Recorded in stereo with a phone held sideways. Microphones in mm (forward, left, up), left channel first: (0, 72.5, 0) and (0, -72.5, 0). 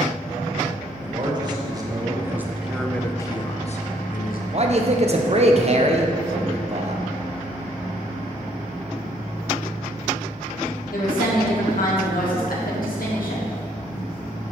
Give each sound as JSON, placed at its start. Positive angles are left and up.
{"t": 1.0, "sound": "a man speaking", "side_deg": -35, "distance_m": 1.6}
{"t": 4.5, "sound": "a man speaking", "side_deg": -45, "distance_m": 0.8}
{"t": 10.9, "sound": "a woman speaking", "side_deg": 75, "distance_m": 1.9}